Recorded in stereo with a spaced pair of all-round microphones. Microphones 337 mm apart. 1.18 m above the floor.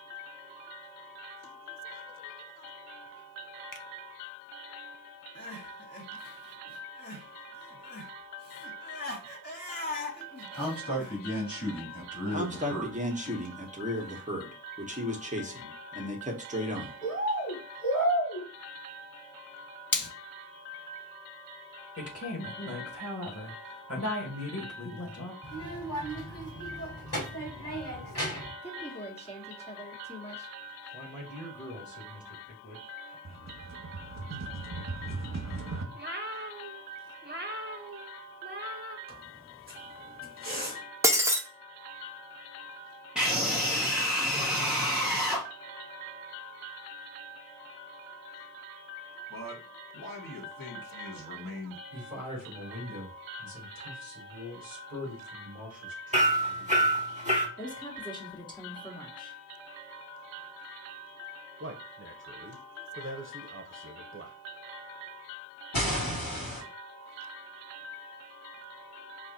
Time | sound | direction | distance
3.7 | a finger snap | 65° left (ahead or behind) | 0.7 m
5.3 | crying | 30° left (ahead or behind) | 1.7 m
10.6 | a man speaking | 45° left (ahead or behind) | 3 m
12.3 | a man speaking | 20° right (ahead or behind) | 0.9 m
17.0 | a bird | 45° left (ahead or behind) | 1.8 m
19.9 | frying | 60° left (ahead or behind) | 0.6 m
22.0 | a woman speaking | 45° left (ahead or behind) | 1.7 m
25.4 | a child speaking | 55° left (ahead or behind) | 3 m
28.6 | a woman speaking | 20° left (ahead or behind) | 1.4 m
30.9 | a man speaking | 55° left (ahead or behind) | 2 m
33.2 | a rattle | 50° right (ahead or behind) | 0.8 m
36.0 | a cat meowing | 30° right (ahead or behind) | 0.7 m
39.1 | a squeak | 40° left (ahead or behind) | 3 m
41.0 | breaking glass | 10° right (ahead or behind) | 0.7 m
43.1 | a scream | centre (ahead or behind) | 0.8 m
49.3 | a man speaking | 75° left (ahead or behind) | 1.7 m
51.9 | a man speaking | 70° left (ahead or behind) | 3 m
56.1 | hammering | 20° right (ahead or behind) | 1.1 m
57.6 | a woman speaking | 15° left (ahead or behind) | 1.4 m
61.6 | a man speaking | 35° right (ahead or behind) | 0.6 m
65.7 | an explosion | 80° left | 2 m